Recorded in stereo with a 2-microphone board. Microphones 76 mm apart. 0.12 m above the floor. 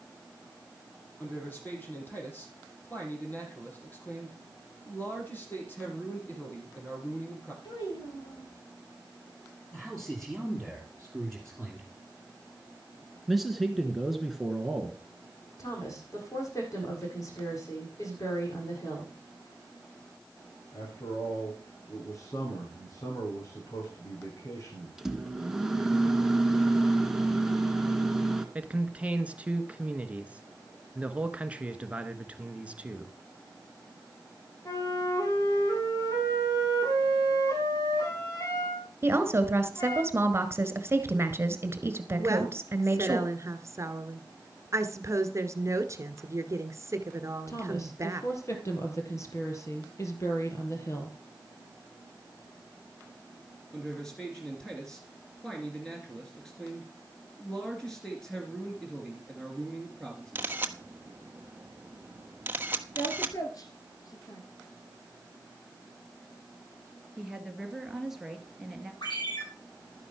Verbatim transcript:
Under Vespasian and Titus, Pliny the naturalist exclaimed, "Large estates have ruined Italy and are ruining property." "The house is yonder," Scrooge exclaimed. "Missus Higden goes before all." Thomas, the fourth victim of the conspiracy, is buried on the hill. After all, it was summer, and summer was supposed to be vacation. It contains two communities, and the whole country is divided between these two. He also thrust several small boxes of safety matches into each of their well, coats and made sure. Ellen half sourly, "I suppose there's no chance of your getting sick of it all and Thomas, coming back." Thomas, the fourth victim of the conspiracy, is buried on the hill. Under Vespasian and Titus, Pliny the naturalist exclaimed, "Large estates have ruined Italy and are ruining provinces." "There's the church," she cried. He had the river on his right and it next.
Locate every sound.
1.2 s a man speaking: 25° left (ahead or behind), 4 m
7.6 s a child speaking: 85° left, 9 m
9.7 s a man speaking: centre (ahead or behind), 2.5 m
13.3 s a man speaking: 5° right (ahead or behind), 1.2 m
15.6 s a woman speaking: 45° left (ahead or behind), 8 m
20.7 s a man speaking: 50° left (ahead or behind), 6 m
25.0 s a microwave: 5° right (ahead or behind), 1.3 m
28.6 s a man speaking: 20° right (ahead or behind), 1.2 m
34.6 s a flute: 50° left (ahead or behind), 8.5 m
39.0 s a woman speaking: 35° right (ahead or behind), 1.7 m
42.2 s a woman speaking: 40° right (ahead or behind), 1.4 m
47.5 s a woman speaking: 40° left (ahead or behind), 3 m
53.7 s a man speaking: 10° left (ahead or behind), 2.5 m
60.4 s a camera shutter: 25° right (ahead or behind), 1.0 m
63.0 s a woman speaking: 50° left (ahead or behind), 1.9 m
67.2 s a woman speaking: 5° right (ahead or behind), 2 m
69.0 s a ringtone: 75° left (ahead or behind), 5 m